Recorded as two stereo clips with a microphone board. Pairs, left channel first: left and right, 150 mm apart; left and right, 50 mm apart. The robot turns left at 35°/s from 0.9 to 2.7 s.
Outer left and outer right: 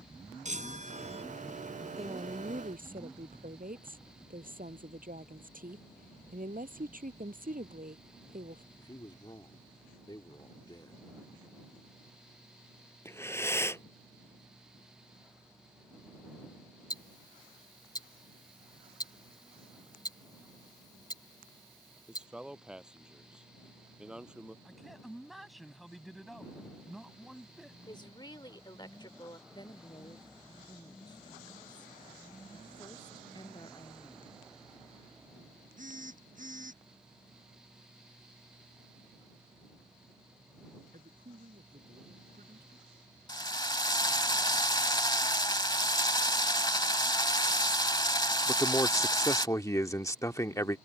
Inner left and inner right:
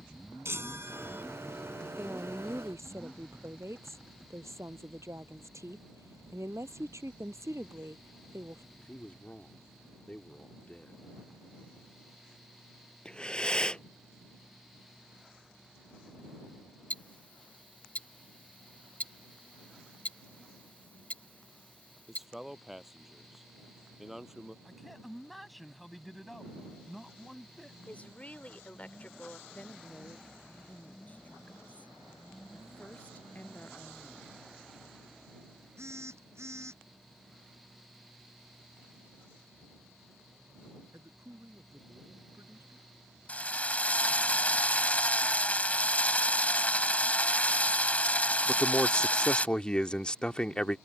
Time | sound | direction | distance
0.5 | a chime | 55° right (ahead or behind) | ?
2.0 | a woman speaking | 40° right (ahead or behind) | ?
8.8 | a man speaking | 30° left (ahead or behind) | ?
13.1 | breathing | 15° left (ahead or behind) | ?
16.9 | ticking | 30° left (ahead or behind) | ?
22.1 | a man speaking | 5° right (ahead or behind) | ?
24.6 | a man speaking | centre (ahead or behind) | ?
27.9 | a woman speaking | 30° left (ahead or behind) | ?
29.5 | a woman speaking | 30° left (ahead or behind) | ?
35.8 | a phone buzzing | 60° right (ahead or behind) | ?
40.9 | a man speaking | 70° right (ahead or behind) | ?
43.3 | a drill | 30° left (ahead or behind) | ?
48.5 | a man speaking | 20° left (ahead or behind) | ?